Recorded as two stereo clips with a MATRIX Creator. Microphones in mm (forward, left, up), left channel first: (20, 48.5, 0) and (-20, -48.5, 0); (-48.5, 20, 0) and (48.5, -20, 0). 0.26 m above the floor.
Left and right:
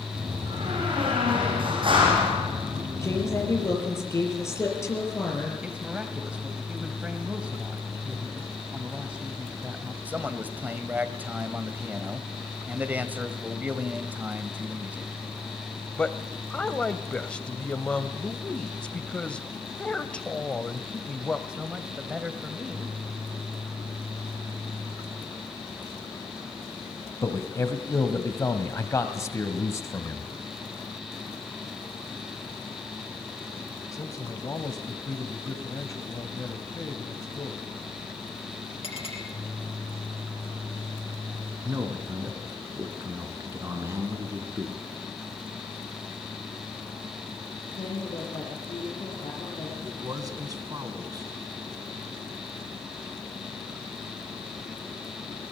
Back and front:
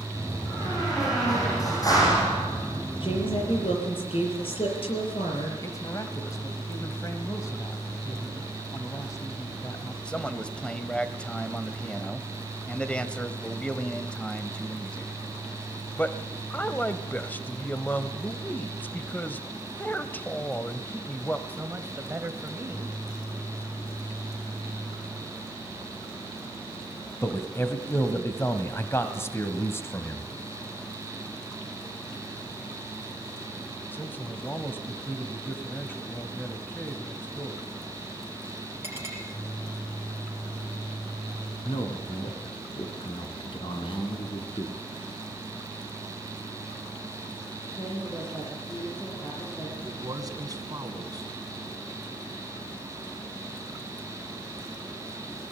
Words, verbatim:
James Abby Wilkins gave the slip to a farmer. It's miraculous what the human frame moves about. On the last evening of that month, someone was playing ragtime on the piano, and the dancers were wheeling in time to the music. But I like best to be among the weeds because they're tall and keep me well. So much the better for me. But with every ill that befell me, I got the spear loosed from him. Simpson has almost completed the differential magnetic cave next door. No, no, no, get on the home of the good. It was as follows.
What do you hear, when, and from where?
0.1 s a door slam: 150° right, 7.5 m
3.0 s a woman speaking: 130° left, 6 m
5.6 s a woman speaking: straight behind, 1.6 m
10.1 s a man speaking: 145° right, 1.3 m
16.0 s a man speaking: 125° left, 0.9 m
21.5 s a man speaking: 45° right, 1.6 m
27.2 s a man speaking: 110° left, 1.5 m
33.9 s a man speaking: 100° left, 1.7 m
38.8 s a clink: 45° left, 6.5 m
41.6 s a man speaking: 175° right, 3 m
47.7 s a woman speaking: 90° left, 7 m
49.8 s a man speaking: 70° right, 2.5 m